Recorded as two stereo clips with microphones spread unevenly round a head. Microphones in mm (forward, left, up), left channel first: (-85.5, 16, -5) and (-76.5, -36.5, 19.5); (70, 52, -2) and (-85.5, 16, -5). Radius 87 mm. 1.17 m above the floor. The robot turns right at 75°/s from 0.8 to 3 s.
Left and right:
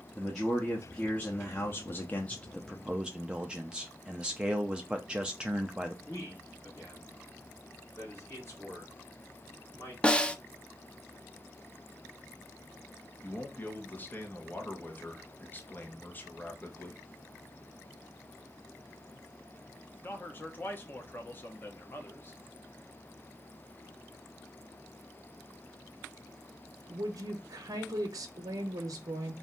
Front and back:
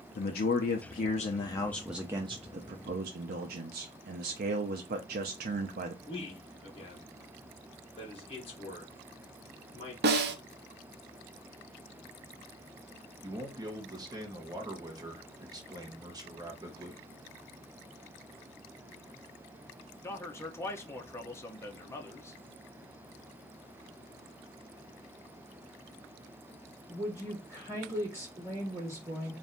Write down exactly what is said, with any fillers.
The majority of peers in the House was against the proposed indulgence, and the scale was but just turned by the... We, again. That is its word. My... You won't be able to stay in the water with her, explained Mercer rapidly. Daughters are twice more troublesome than their mothers. Would you kindly explain what is going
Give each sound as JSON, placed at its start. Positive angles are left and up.
{"t": 0.1, "sound": "a man speaking", "azimuth_deg": 25, "distance_m": 0.6}
{"t": 6.1, "sound": "a man speaking", "azimuth_deg": 65, "distance_m": 1.3}
{"t": 10.0, "sound": "a snare drum", "azimuth_deg": 175, "distance_m": 0.7}
{"t": 13.2, "sound": "a man speaking", "azimuth_deg": 130, "distance_m": 1.2}
{"t": 20.0, "sound": "a man speaking", "azimuth_deg": 85, "distance_m": 0.9}
{"t": 26.9, "sound": "a woman speaking", "azimuth_deg": -90, "distance_m": 0.7}